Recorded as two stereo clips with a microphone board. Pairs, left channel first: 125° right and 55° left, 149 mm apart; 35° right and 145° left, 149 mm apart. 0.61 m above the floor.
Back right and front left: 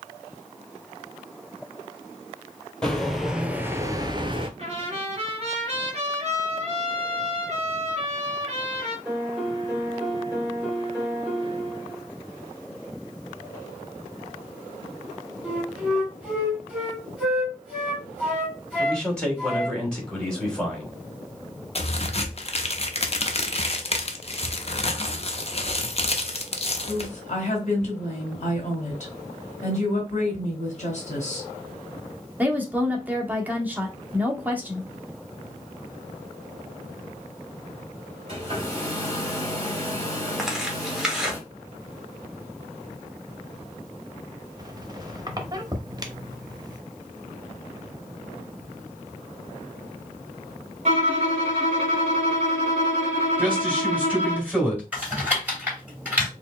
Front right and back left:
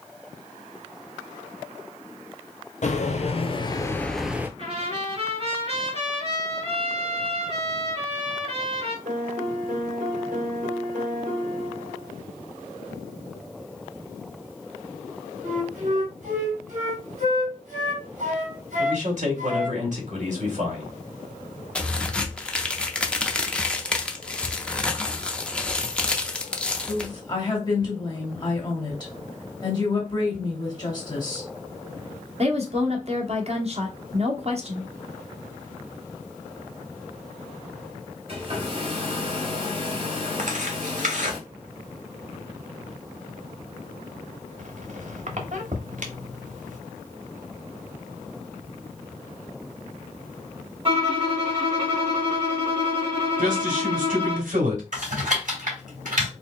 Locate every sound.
2.8 s footsteps: 40° right, 0.9 m; by 4.5 s 75° left, 0.7 m
4.6 s a trumpet: 100° left, 1.9 m
9.1 s a piano: 135° left, 1.9 m
15.4 s a flute: 140° left, 2.5 m
18.8 s a man speaking: 155° left, 1.8 m
21.8 s a crack: 115° right, 0.6 m
26.9 s a woman speaking: 95° right, 2 m
32.4 s a woman speaking: 130° left, 1.0 m
38.3 s a hair dryer: 100° left, 2 m
40.4 s tearing paper: 140° left, 1.1 m
44.6 s a squeak: 115° left, 0.8 m
50.9 s a violin: 95° left, 1.4 m
53.4 s a man speaking: 135° left, 2.5 m
54.9 s typing on a keyboard: 135° left, 2.5 m